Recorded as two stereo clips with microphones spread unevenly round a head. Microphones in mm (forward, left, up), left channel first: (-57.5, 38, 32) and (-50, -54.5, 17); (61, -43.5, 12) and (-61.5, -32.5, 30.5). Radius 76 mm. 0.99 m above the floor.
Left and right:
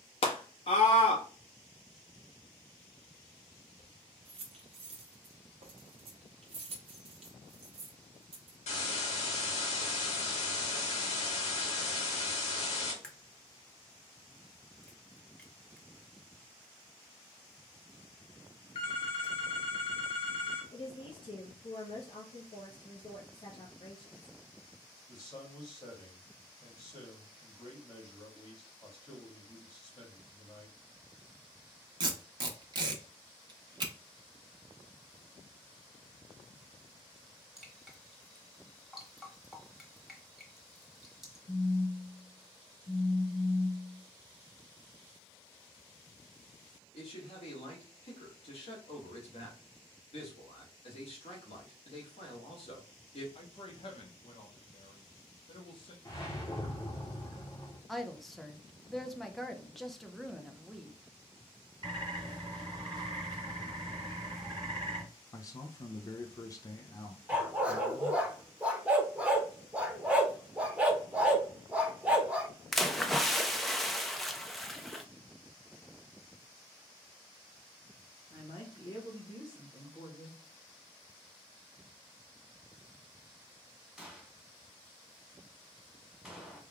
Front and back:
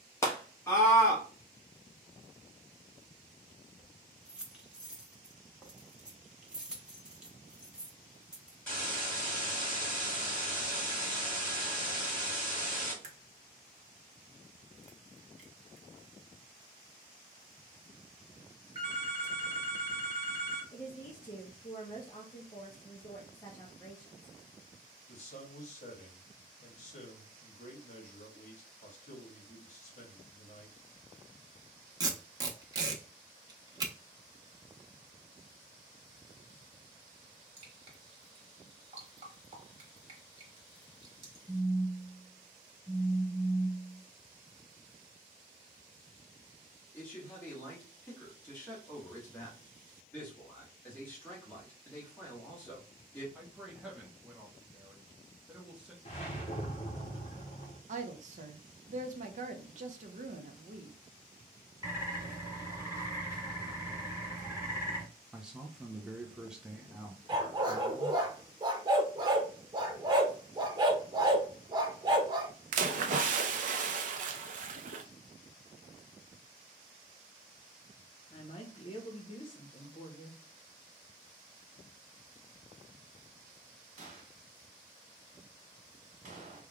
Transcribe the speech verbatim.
あIt is these two who are most often forced to resort to such operations. The sun was setting, and soon, in great measure at least, hostility would be suspended in the night. It should have a light picker to shut over its back. This will act as a strike light and a file also. It I pray heaven, went on to Mary, that it will sink. Idle, sir. There's my garden, just a ruin of weed. I saw from the very first day out. I might be able to do something for you.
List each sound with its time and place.
0.2 s a scream: 60° left, 1.2 m
3.8 s keys jangling: 105° right, 1.0 m
8.7 s a hiss: 75° left, 1.8 m
13.0 s a crack: straight behind, 1.2 m
18.8 s a phone ringing: 110° left, 1.1 m
20.7 s a woman speaking: 55° left, 0.7 m
25.1 s a man speaking: 30° left, 1.4 m
32.0 s tape being pulled: 130° right, 1.0 m
37.6 s dripping: straight behind, 1.1 m
41.5 s a phone buzzing: 95° left, 0.8 m
46.9 s a man speaking: 70° left, 1.6 m
53.4 s a man speaking: 90° left, 1.0 m
56.0 s a whoosh: 25° left, 1.0 m
57.9 s a woman speaking: 170° right, 0.8 m
61.8 s a bird: 125° right, 1.4 m
65.3 s a man speaking: 80° left, 0.5 m
67.3 s a dog barking: 170° right, 0.7 m
72.7 s a splash: 170° right, 0.6 m
78.3 s a woman speaking: 30° left, 1.2 m
84.0 s a gunshot: 170° right, 1.6 m